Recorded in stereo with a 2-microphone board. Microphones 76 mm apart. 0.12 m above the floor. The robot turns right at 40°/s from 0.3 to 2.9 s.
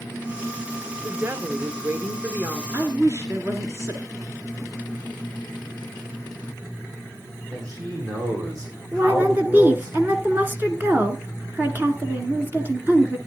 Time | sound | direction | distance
1.0 | a woman speaking | 125° right | 1.5 m
2.7 | a woman speaking | 40° right (ahead or behind) | 1.6 m
7.5 | a man speaking | 55° right (ahead or behind) | 7 m
8.9 | a woman speaking | 25° right (ahead or behind) | 1.5 m